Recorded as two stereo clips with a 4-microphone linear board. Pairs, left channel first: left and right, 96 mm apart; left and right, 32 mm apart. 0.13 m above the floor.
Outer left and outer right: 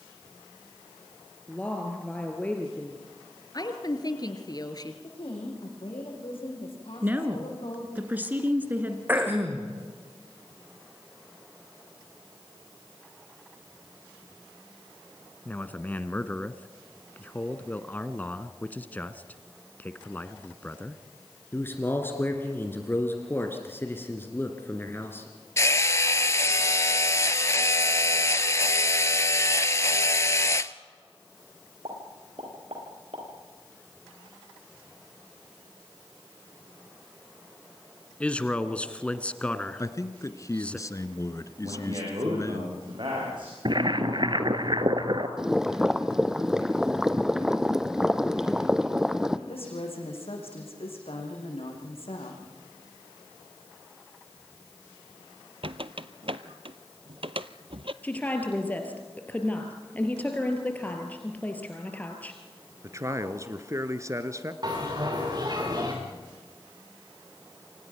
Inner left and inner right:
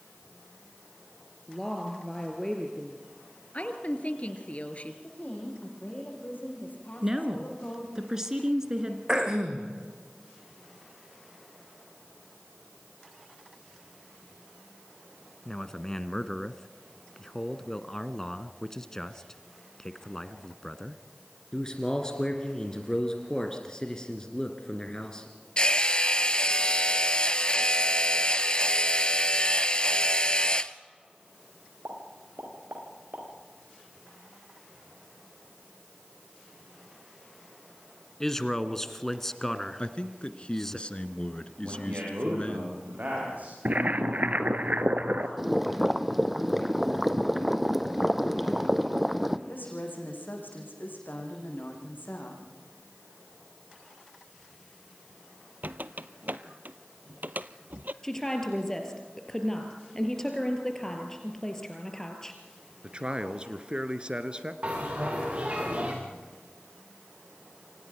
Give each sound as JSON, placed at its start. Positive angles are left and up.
{"t": 1.5, "sound": "a woman speaking", "side_deg": 15, "distance_m": 2.5}
{"t": 3.5, "sound": "a woman speaking", "side_deg": 45, "distance_m": 2.5}
{"t": 5.0, "sound": "a woman speaking", "side_deg": 70, "distance_m": 8.5}
{"t": 7.0, "sound": "a woman speaking", "side_deg": -20, "distance_m": 2.0}
{"t": 9.1, "sound": "throat clearing", "side_deg": -20, "distance_m": 3.0}
{"t": 15.4, "sound": "a man speaking", "side_deg": 20, "distance_m": 1.1}
{"t": 21.5, "sound": "a man speaking", "side_deg": 25, "distance_m": 2.0}
{"t": 25.6, "sound": "hammering", "side_deg": 30, "distance_m": 0.6}
{"t": 31.9, "sound": "a pop", "side_deg": -85, "distance_m": 7.5}
{"t": 38.2, "sound": "a man speaking", "side_deg": 15, "distance_m": 1.3}
{"t": 39.8, "sound": "a man speaking", "side_deg": 35, "distance_m": 1.4}
{"t": 41.6, "sound": "a man speaking", "side_deg": -55, "distance_m": 8.0}
{"t": 43.6, "sound": "boiling", "side_deg": -55, "distance_m": 1.4}
{"t": 45.4, "sound": "boiling", "side_deg": -5, "distance_m": 1.0}
{"t": 49.5, "sound": "a woman speaking", "side_deg": 80, "distance_m": 7.0}
{"t": 55.6, "sound": "a squeak", "side_deg": -70, "distance_m": 0.7}
{"t": 58.0, "sound": "a woman speaking", "side_deg": 15, "distance_m": 3.0}
{"t": 62.8, "sound": "a man speaking", "side_deg": -30, "distance_m": 1.5}
{"t": 64.6, "sound": "a bell", "side_deg": -45, "distance_m": 5.0}